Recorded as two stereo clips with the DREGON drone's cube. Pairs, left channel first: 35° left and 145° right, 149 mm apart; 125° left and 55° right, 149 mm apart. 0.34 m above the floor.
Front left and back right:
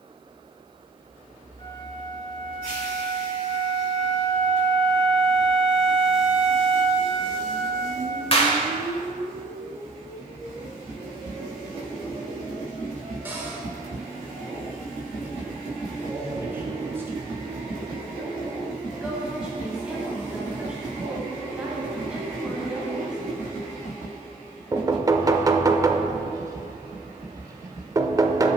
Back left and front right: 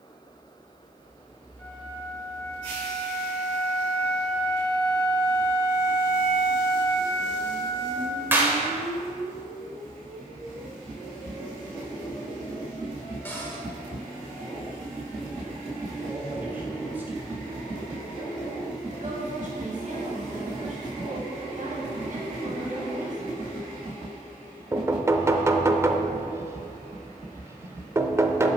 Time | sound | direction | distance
1.6 | a flute | 65° left | 1.6 m
8.3 | a clap | 15° left | 1.5 m
13.2 | a cupboard door | 170° left | 1.5 m
16.1 | a man speaking | 105° right | 1.5 m
19.0 | a woman speaking | 65° right | 3 m
24.7 | knocking | 105° right | 0.5 m